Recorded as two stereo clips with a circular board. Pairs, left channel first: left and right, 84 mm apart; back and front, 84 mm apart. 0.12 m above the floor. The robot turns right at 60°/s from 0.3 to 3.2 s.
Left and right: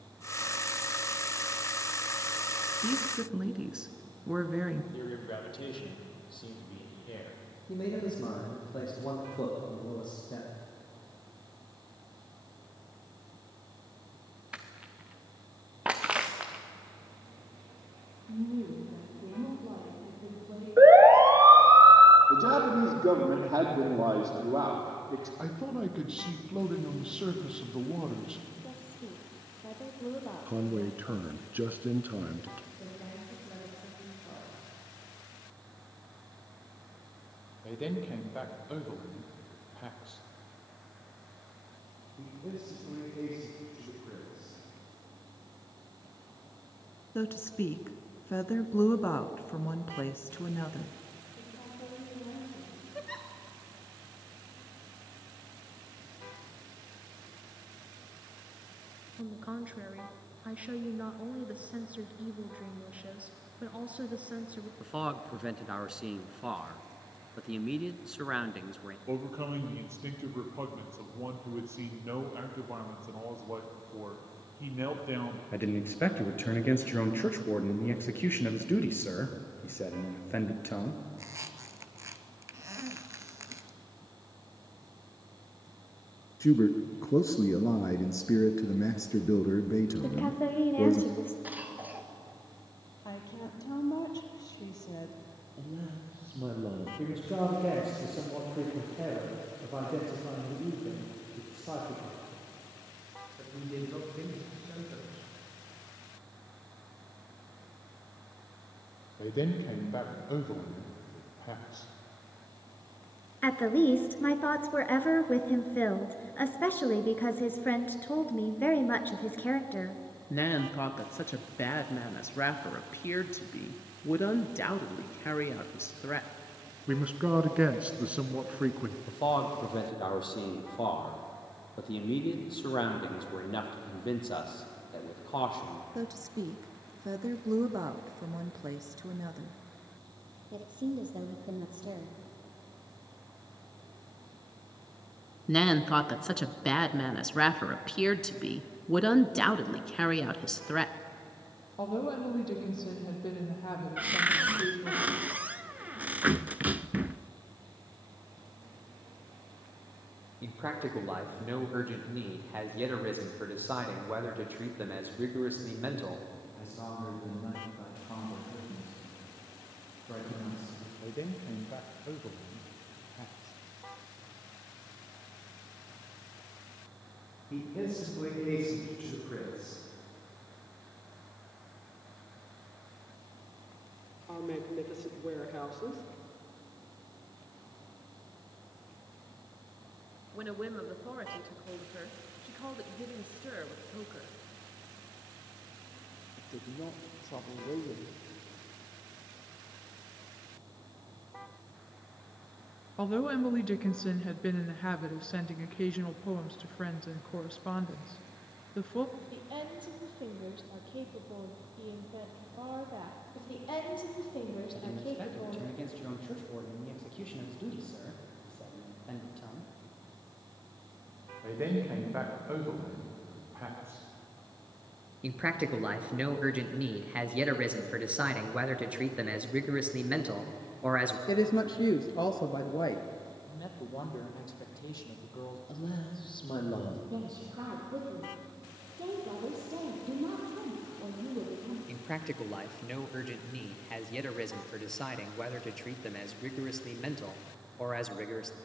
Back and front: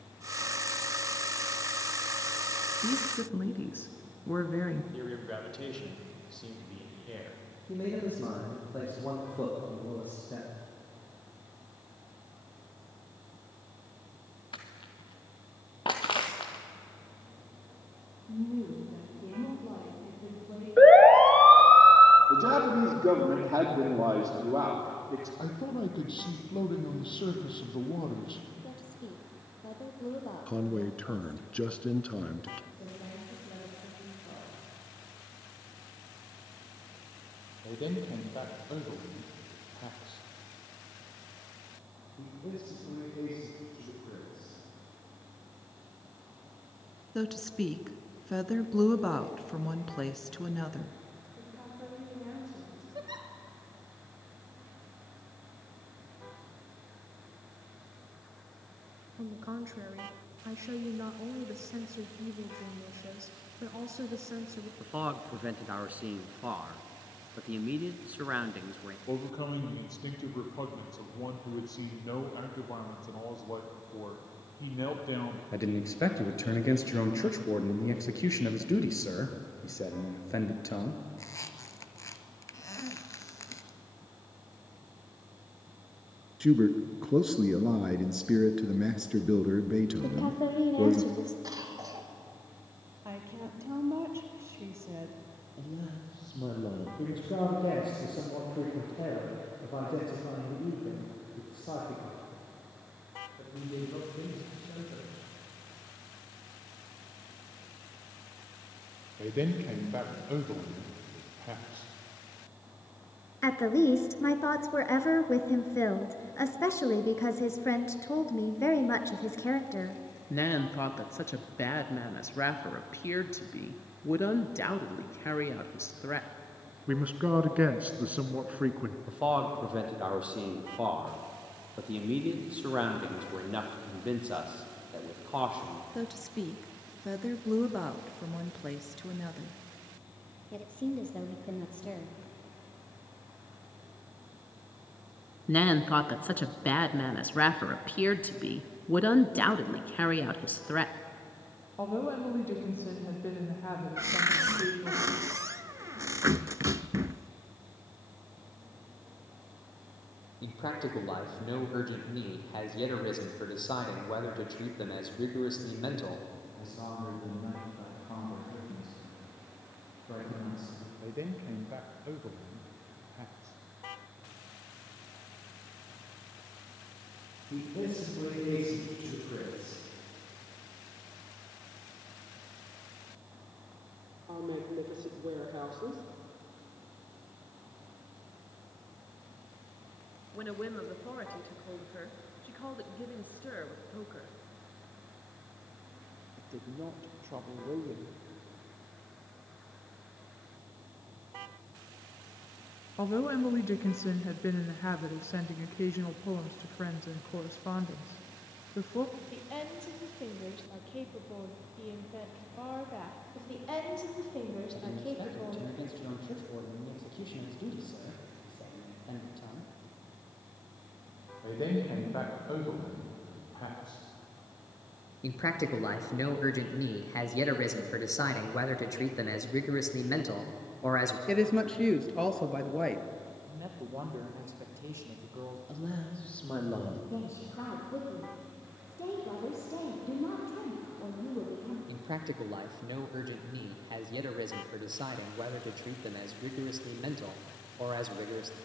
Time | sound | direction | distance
2.8 | a woman speaking | straight behind | 1.8 m
4.9 | a man speaking | 100° left | 4.5 m
7.7 | a man speaking | 115° left | 5 m
14.5 | crushing | 165° right | 3 m
18.3 | a woman speaking | 130° right | 7 m
20.8 | a siren | 110° right | 2.5 m
22.3 | a man speaking | 60° right | 4 m
25.4 | a man speaking | 170° right | 3.5 m
28.6 | a woman speaking | 155° left | 3 m
30.5 | a man speaking | 125° right | 1.2 m
32.7 | a woman speaking | 160° left | 7.5 m
37.6 | a man speaking | 175° left | 3 m
42.2 | a man speaking | 170° right | 6 m
47.1 | a woman speaking | 100° left | 1.4 m
51.4 | a woman speaking | 85° left | 7.5 m
53.0 | a giggle | 15° left | 2 m
59.2 | a woman speaking | 25° right | 2.0 m
64.8 | a man speaking | 25° right | 1.1 m
69.1 | a man speaking | 145° right | 3 m
75.5 | a man speaking | 145° left | 2.5 m
81.2 | a squeak | 135° right | 1.3 m
86.4 | a man speaking | 80° left | 1.3 m
90.0 | a woman speaking | 150° left | 3 m
91.4 | a cough | 25° right | 2.5 m
93.0 | a woman speaking | 55° left | 3 m
95.6 | a man speaking | 150° right | 3 m
97.0 | a man speaking | 175° right | 5 m
103.4 | a woman speaking | 170° right | 7.5 m
109.2 | a man speaking | 65° left | 3.5 m
113.4 | a woman speaking | 145° left | 1.6 m
120.3 | a woman speaking | 135° left | 1.5 m
126.9 | a man speaking | 45° right | 1.4 m
129.1 | a man speaking | 75° left | 4 m
135.9 | a woman speaking | 90° right | 1.4 m
140.5 | a woman speaking | 105° right | 3 m
145.5 | a woman speaking | 160° left | 1.1 m
151.8 | a woman speaking | 115° left | 4.5 m
154.0 | a cupboard door | 30° right | 0.6 m
160.4 | a man speaking | 155° right | 3.5 m
166.6 | a man speaking | 150° left | 5.5 m
171.0 | a man speaking | 50° left | 2 m
177.5 | a man speaking | 165° left | 7.5 m
184.3 | a woman speaking | 5° right | 3 m
190.3 | a woman speaking | 140° right | 1.6 m
196.4 | a woman speaking | 55° left | 2 m
203.0 | a woman speaking | 160° left | 1.2 m
209.2 | a woman speaking | 100° right | 3 m
213.3 | a woman speaking | 100° left | 5.5 m
214.7 | a man speaking | 170° left | 3.5 m
221.4 | a man speaking | 150° right | 7 m
225.2 | a man speaking | 160° right | 2.5 m
231.3 | a woman speaking | 100° left | 2 m
233.5 | a man speaking | 55° left | 3.5 m
235.7 | a man speaking | 105° left | 4.5 m
237.1 | a woman speaking | 125° right | 4.5 m
241.9 | a man speaking | 5° left | 2 m